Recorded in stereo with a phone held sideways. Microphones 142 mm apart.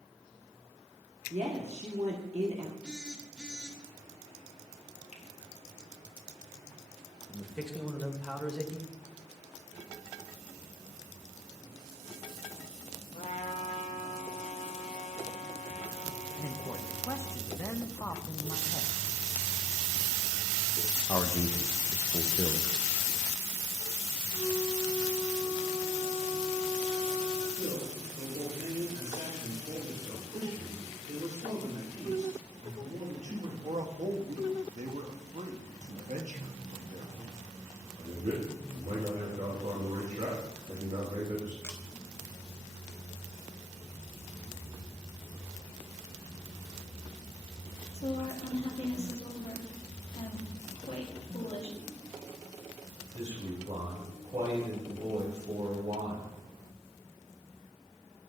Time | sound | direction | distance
1.3 | a woman speaking | 55° right (ahead or behind) | 1.5 m
2.8 | a phone buzzing | 5° right (ahead or behind) | 1.2 m
5.1 | a finger snap | 55° left (ahead or behind) | 0.9 m
7.3 | a man speaking | 5° left (ahead or behind) | 1.1 m
13.1 | a trumpet | 60° left (ahead or behind) | 0.7 m
16.4 | a man speaking | 20° left (ahead or behind) | 0.6 m
21.1 | a man speaking | 20° left (ahead or behind) | 0.6 m
24.3 | a flute | 70° right (ahead or behind) | 3 m
27.6 | a man speaking | 75° right (ahead or behind) | 4 m
33.6 | a man speaking | 65° right (ahead or behind) | 1.1 m
38.0 | a man speaking | 65° right (ahead or behind) | 2 m
41.6 | a camera shutter | 20° left (ahead or behind) | 0.8 m
47.9 | a woman speaking | 50° left (ahead or behind) | 1.4 m
53.1 | a man speaking | 65° right (ahead or behind) | 3.5 m